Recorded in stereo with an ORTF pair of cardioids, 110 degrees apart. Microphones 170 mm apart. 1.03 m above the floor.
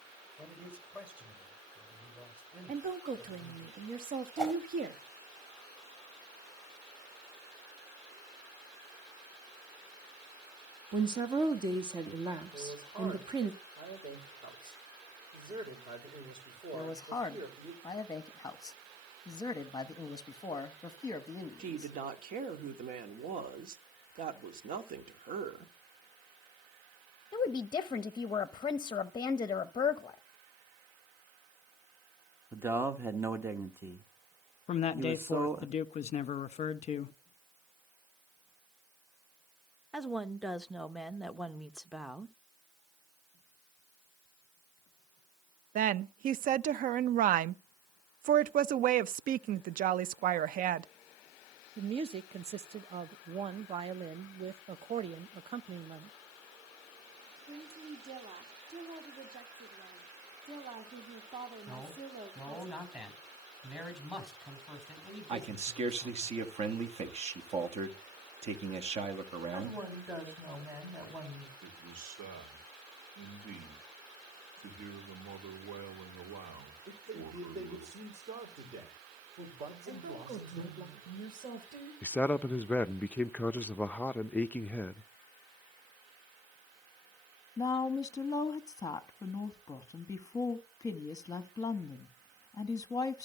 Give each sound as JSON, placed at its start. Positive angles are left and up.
{"t": 0.4, "sound": "a man speaking", "azimuth_deg": -10, "distance_m": 4.0}
{"t": 2.7, "sound": "a woman speaking", "azimuth_deg": -65, "distance_m": 2.5}
{"t": 4.4, "sound": "a whoosh", "azimuth_deg": 0, "distance_m": 6.0}
{"t": 10.9, "sound": "a woman speaking", "azimuth_deg": -30, "distance_m": 1.5}
{"t": 12.5, "sound": "a man speaking", "azimuth_deg": -30, "distance_m": 4.5}
{"t": 16.7, "sound": "a man speaking", "azimuth_deg": 25, "distance_m": 1.3}
{"t": 21.6, "sound": "a woman speaking", "azimuth_deg": -60, "distance_m": 2.0}
{"t": 27.3, "sound": "a woman speaking", "azimuth_deg": 30, "distance_m": 0.8}
{"t": 32.5, "sound": "a man speaking", "azimuth_deg": -15, "distance_m": 1.0}
{"t": 34.7, "sound": "a man speaking", "azimuth_deg": 45, "distance_m": 0.9}
{"t": 39.9, "sound": "a woman speaking", "azimuth_deg": 0, "distance_m": 0.8}
{"t": 45.8, "sound": "a woman speaking", "azimuth_deg": -60, "distance_m": 0.6}
{"t": 51.8, "sound": "a woman speaking", "azimuth_deg": -40, "distance_m": 0.7}
{"t": 57.5, "sound": "a woman speaking", "azimuth_deg": -35, "distance_m": 2.5}
{"t": 61.7, "sound": "a man speaking", "azimuth_deg": 0, "distance_m": 7.0}
{"t": 65.3, "sound": "a man speaking", "azimuth_deg": -45, "distance_m": 1.9}
{"t": 69.5, "sound": "a woman speaking", "azimuth_deg": -15, "distance_m": 7.5}
{"t": 71.6, "sound": "a man speaking", "azimuth_deg": -70, "distance_m": 3.5}
{"t": 76.9, "sound": "a man speaking", "azimuth_deg": -40, "distance_m": 4.0}
{"t": 79.9, "sound": "a woman speaking", "azimuth_deg": -60, "distance_m": 3.5}
{"t": 82.0, "sound": "a man speaking", "azimuth_deg": 10, "distance_m": 0.5}
{"t": 87.6, "sound": "a woman speaking", "azimuth_deg": 25, "distance_m": 1.4}